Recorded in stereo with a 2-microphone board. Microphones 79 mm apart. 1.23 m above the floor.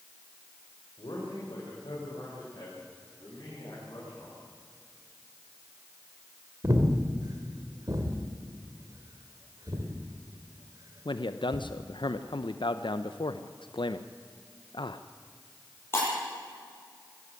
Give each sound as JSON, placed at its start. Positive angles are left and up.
{"t": 1.0, "sound": "a man speaking", "side_deg": 70, "distance_m": 4.5}
{"t": 6.6, "sound": "breathing", "side_deg": -50, "distance_m": 2.0}
{"t": 11.1, "sound": "a man speaking", "side_deg": 90, "distance_m": 0.7}
{"t": 15.9, "sound": "breaking glass", "side_deg": 30, "distance_m": 10.0}